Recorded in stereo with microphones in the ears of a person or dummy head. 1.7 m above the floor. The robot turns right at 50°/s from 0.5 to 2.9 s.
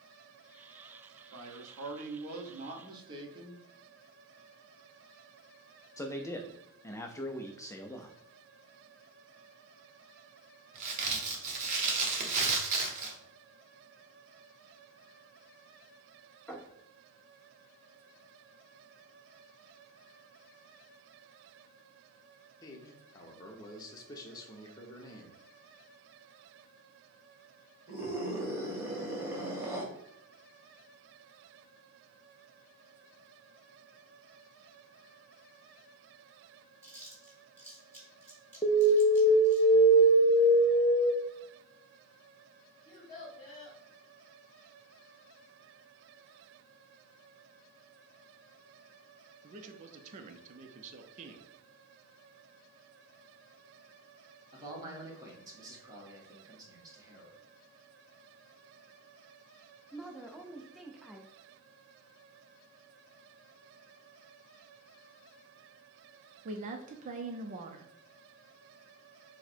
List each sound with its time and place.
1.3 s a man speaking: 100° right, 0.9 m; by 3.6 s 20° right, 0.9 m
6.0 s a man speaking: 10° left (ahead or behind), 0.5 m
10.7 s a crack: 35° right (ahead or behind), 1.1 m
16.5 s knocking: centre (ahead or behind), 1.6 m
22.6 s a man speaking: 25° left (ahead or behind), 0.9 m
27.9 s a scream: 20° right (ahead or behind), 1.5 m
36.8 s chewing: 10° right (ahead or behind), 2.5 m
38.6 s an alarm: 15° left (ahead or behind), 0.6 m
42.9 s a child speaking: 20° left (ahead or behind), 1.9 m
49.4 s a man speaking: 35° right (ahead or behind), 0.6 m
54.5 s a man speaking: 15° right (ahead or behind), 1.5 m
59.9 s a woman speaking: 5° right (ahead or behind), 0.6 m
66.5 s a woman speaking: 45° right (ahead or behind), 0.5 m